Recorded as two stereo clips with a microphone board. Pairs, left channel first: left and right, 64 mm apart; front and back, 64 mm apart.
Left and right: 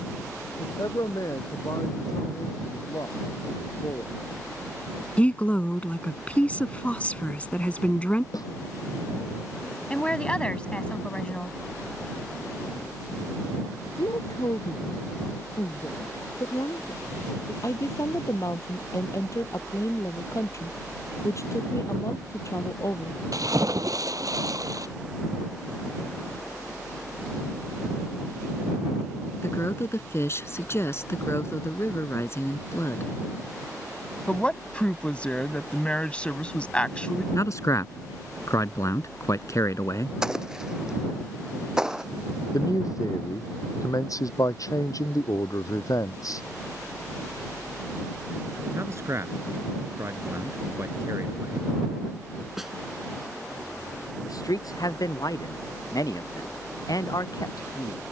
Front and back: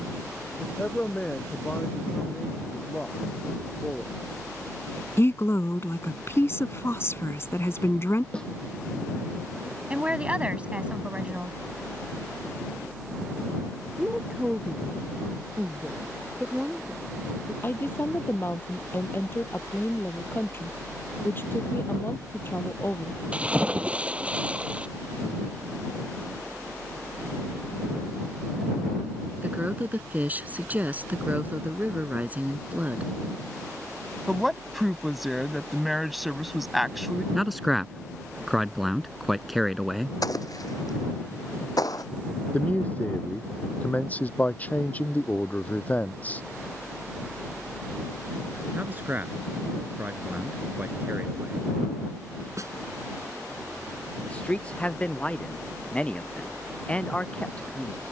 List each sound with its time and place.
0.6 s a man speaking: 70° left
5.2 s a woman speaking: 25° left
8.3 s a snare drum: 75° left
9.9 s a woman speaking: 140° left
14.0 s a woman speaking: 100° left
17.6 s a woman speaking: 55° left
23.3 s a splash: 110° right
29.4 s a woman speaking: 120° left
34.3 s a woman speaking: 95° left
37.3 s a man speaking: 90° left
40.2 s an explosion: 10° right
42.5 s a man speaking: 65° left
48.7 s a man speaking: 125° right
52.6 s a snare drum: 175° right
54.3 s a man speaking: 70° left